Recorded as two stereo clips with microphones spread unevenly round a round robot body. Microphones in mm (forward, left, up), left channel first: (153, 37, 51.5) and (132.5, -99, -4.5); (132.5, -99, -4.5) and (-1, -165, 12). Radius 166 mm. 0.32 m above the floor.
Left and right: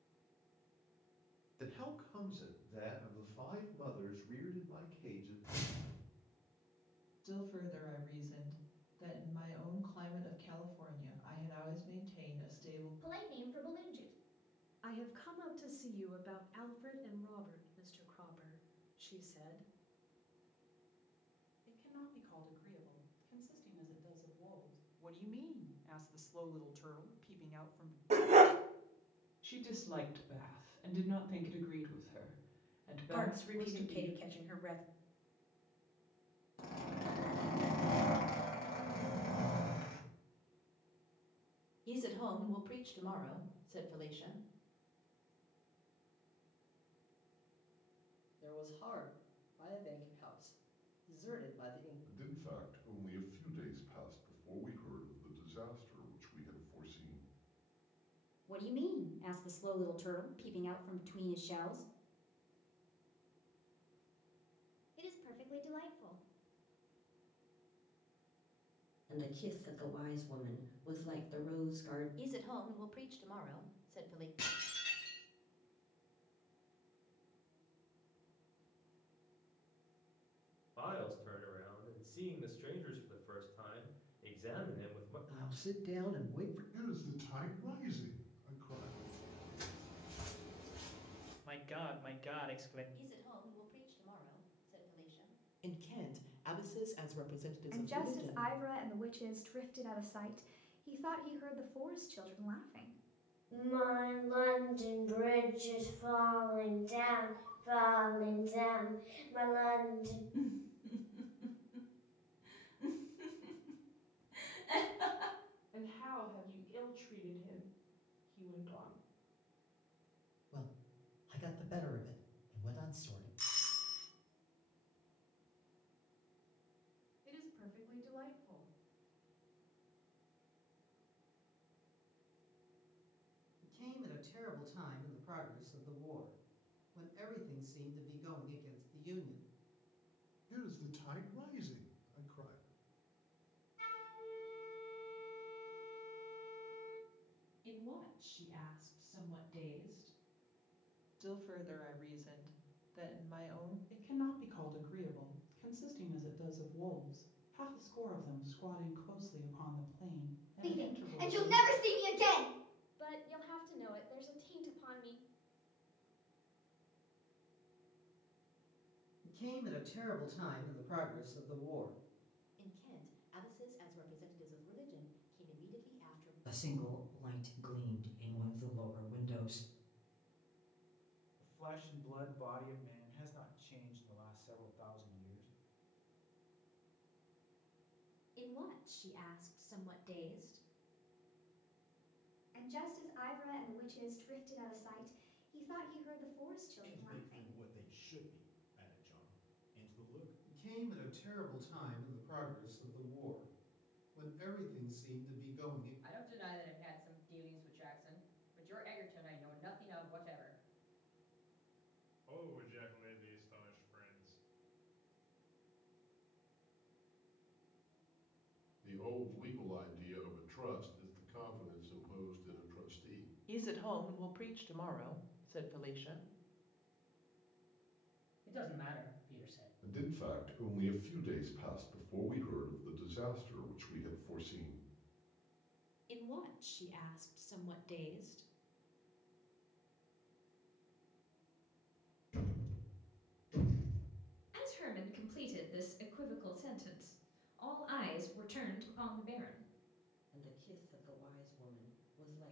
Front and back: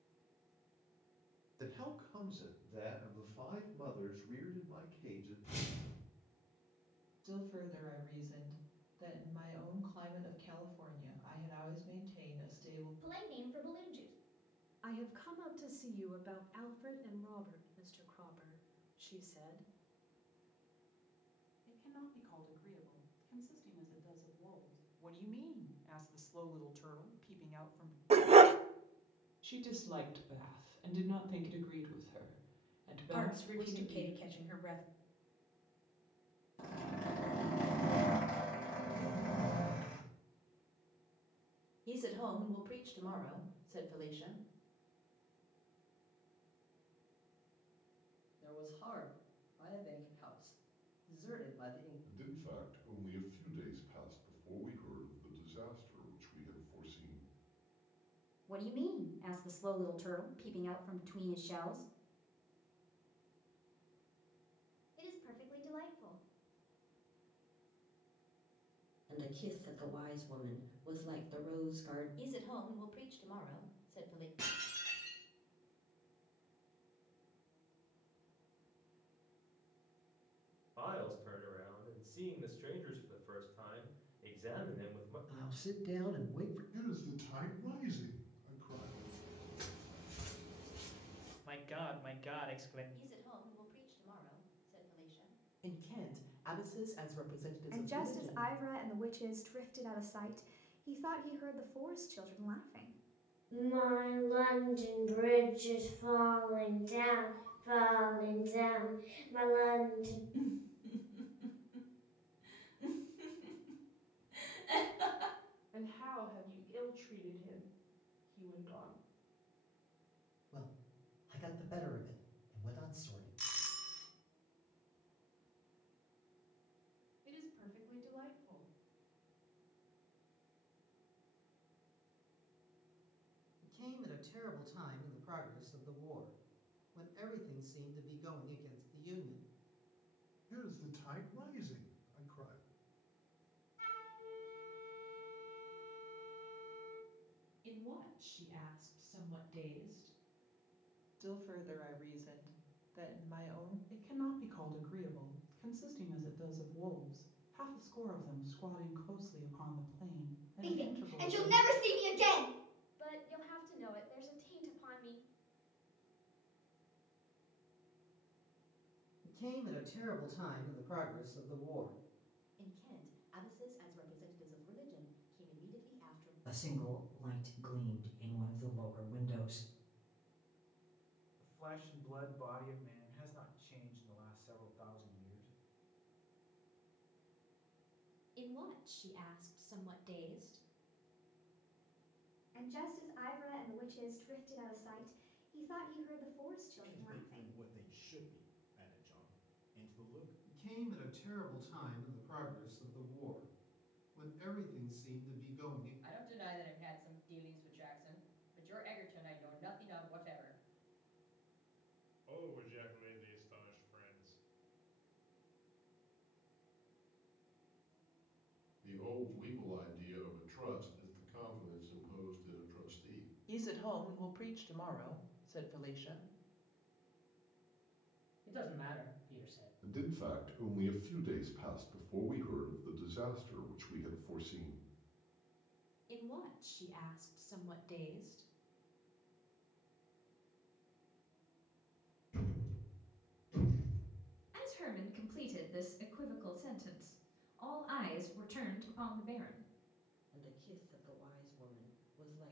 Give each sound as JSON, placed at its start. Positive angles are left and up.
{"t": 1.6, "sound": "a man speaking", "azimuth_deg": -105, "distance_m": 1.0}
{"t": 5.4, "sound": "a whoosh", "azimuth_deg": -5, "distance_m": 1.8}
{"t": 7.2, "sound": "a woman speaking", "azimuth_deg": 160, "distance_m": 1.5}
{"t": 13.0, "sound": "a woman speaking", "azimuth_deg": 175, "distance_m": 2.5}
{"t": 14.8, "sound": "a woman speaking", "azimuth_deg": -65, "distance_m": 0.8}
{"t": 21.7, "sound": "a woman speaking", "azimuth_deg": 50, "distance_m": 1.7}
{"t": 25.0, "sound": "a woman speaking", "azimuth_deg": -50, "distance_m": 1.0}
{"t": 28.1, "sound": "a dog barking", "azimuth_deg": -100, "distance_m": 0.5}
{"t": 29.4, "sound": "a woman speaking", "azimuth_deg": -170, "distance_m": 1.1}
{"t": 33.1, "sound": "a woman speaking", "azimuth_deg": -15, "distance_m": 1.6}
{"t": 36.6, "sound": "a zipper", "azimuth_deg": 65, "distance_m": 1.8}
{"t": 41.9, "sound": "a woman speaking", "azimuth_deg": 140, "distance_m": 1.3}
{"t": 48.4, "sound": "a man speaking", "azimuth_deg": 45, "distance_m": 1.6}
{"t": 52.0, "sound": "a man speaking", "azimuth_deg": 180, "distance_m": 1.7}
{"t": 58.5, "sound": "a woman speaking", "azimuth_deg": 85, "distance_m": 0.9}
{"t": 65.0, "sound": "a woman speaking", "azimuth_deg": 30, "distance_m": 1.0}
{"t": 69.1, "sound": "a woman speaking", "azimuth_deg": 160, "distance_m": 1.4}
{"t": 72.2, "sound": "a woman speaking", "azimuth_deg": -15, "distance_m": 1.7}
{"t": 74.4, "sound": "dishes clattering", "azimuth_deg": 115, "distance_m": 1.2}
{"t": 80.8, "sound": "a man speaking", "azimuth_deg": 150, "distance_m": 1.2}
{"t": 85.3, "sound": "a man speaking", "azimuth_deg": -50, "distance_m": 1.8}
{"t": 86.7, "sound": "a man speaking", "azimuth_deg": -160, "distance_m": 2.5}
{"t": 88.7, "sound": "footsteps", "azimuth_deg": 145, "distance_m": 0.9}
{"t": 91.4, "sound": "a man speaking", "azimuth_deg": -50, "distance_m": 1.0}
{"t": 92.9, "sound": "a woman speaking", "azimuth_deg": 45, "distance_m": 2.0}
{"t": 95.6, "sound": "a woman speaking", "azimuth_deg": 60, "distance_m": 0.9}
{"t": 97.7, "sound": "a woman speaking", "azimuth_deg": -85, "distance_m": 0.9}
{"t": 103.5, "sound": "singing", "azimuth_deg": -165, "distance_m": 2.5}
{"t": 110.3, "sound": "a giggle", "azimuth_deg": -170, "distance_m": 3.0}
{"t": 115.7, "sound": "a woman speaking", "azimuth_deg": 145, "distance_m": 1.1}
{"t": 120.5, "sound": "a man speaking", "azimuth_deg": 70, "distance_m": 1.7}
{"t": 123.4, "sound": "a doorbell", "azimuth_deg": -30, "distance_m": 1.4}
{"t": 127.2, "sound": "a woman speaking", "azimuth_deg": -170, "distance_m": 1.6}
{"t": 133.6, "sound": "a man speaking", "azimuth_deg": -95, "distance_m": 1.4}
{"t": 140.5, "sound": "a man speaking", "azimuth_deg": 30, "distance_m": 0.9}
{"t": 143.8, "sound": "a flute", "azimuth_deg": 95, "distance_m": 2.5}
{"t": 147.6, "sound": "a woman speaking", "azimuth_deg": -130, "distance_m": 1.7}
{"t": 151.2, "sound": "a woman speaking", "azimuth_deg": -80, "distance_m": 1.0}
{"t": 153.9, "sound": "a woman speaking", "azimuth_deg": 105, "distance_m": 0.9}
{"t": 160.6, "sound": "a shout", "azimuth_deg": -125, "distance_m": 1.8}
{"t": 163.0, "sound": "a woman speaking", "azimuth_deg": 15, "distance_m": 1.8}
{"t": 169.2, "sound": "a man speaking", "azimuth_deg": 100, "distance_m": 2.0}
{"t": 172.6, "sound": "a woman speaking", "azimuth_deg": 115, "distance_m": 1.0}
{"t": 176.4, "sound": "a man speaking", "azimuth_deg": 85, "distance_m": 1.1}
{"t": 181.4, "sound": "a man speaking", "azimuth_deg": 70, "distance_m": 1.0}
{"t": 188.4, "sound": "a woman speaking", "azimuth_deg": 180, "distance_m": 0.9}
{"t": 192.5, "sound": "a woman speaking", "azimuth_deg": 80, "distance_m": 2.0}
{"t": 196.8, "sound": "a man speaking", "azimuth_deg": 130, "distance_m": 1.2}
{"t": 200.4, "sound": "a man speaking", "azimuth_deg": 55, "distance_m": 2.5}
{"t": 206.0, "sound": "a woman speaking", "azimuth_deg": -155, "distance_m": 2.5}
{"t": 212.3, "sound": "a man speaking", "azimuth_deg": -140, "distance_m": 1.4}
{"t": 218.8, "sound": "a man speaking", "azimuth_deg": -175, "distance_m": 2.5}
{"t": 223.5, "sound": "a woman speaking", "azimuth_deg": -20, "distance_m": 1.1}
{"t": 228.5, "sound": "a man speaking", "azimuth_deg": 150, "distance_m": 2.5}
{"t": 229.8, "sound": "a man speaking", "azimuth_deg": 145, "distance_m": 1.0}
{"t": 236.1, "sound": "a woman speaking", "azimuth_deg": 55, "distance_m": 0.9}
{"t": 242.3, "sound": "a thud", "azimuth_deg": 70, "distance_m": 1.8}
{"t": 244.5, "sound": "a woman speaking", "azimuth_deg": 105, "distance_m": 1.7}
{"t": 250.3, "sound": "a woman speaking", "azimuth_deg": 140, "distance_m": 2.0}